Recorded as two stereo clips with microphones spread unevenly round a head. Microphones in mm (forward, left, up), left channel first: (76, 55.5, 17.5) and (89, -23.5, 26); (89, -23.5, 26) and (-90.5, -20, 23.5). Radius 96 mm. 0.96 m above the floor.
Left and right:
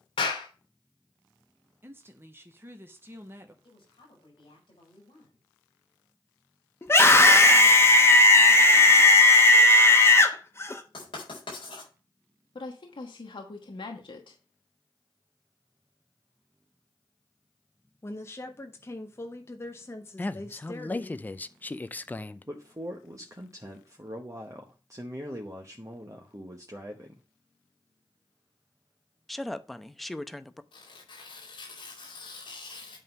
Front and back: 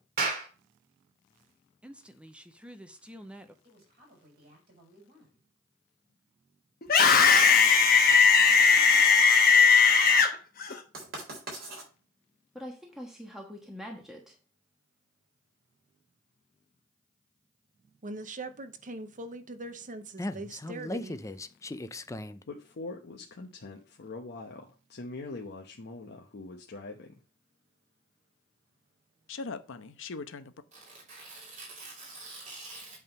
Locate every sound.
0.2 s a clap: 135° left, 2.0 m
1.8 s a woman speaking: 110° right, 0.7 m
3.6 s a woman speaking: 140° left, 5.5 m
6.8 s a scream: 40° left, 1.0 m
10.9 s writing: 140° left, 4 m
12.6 s a woman speaking: 90° left, 1.1 m
18.0 s a woman speaking: 150° left, 0.8 m
20.2 s a man speaking: 60° left, 0.5 m
22.5 s a man speaking: 30° right, 0.9 m
29.3 s a woman speaking: 10° left, 0.8 m
30.7 s tearing paper: 130° left, 3 m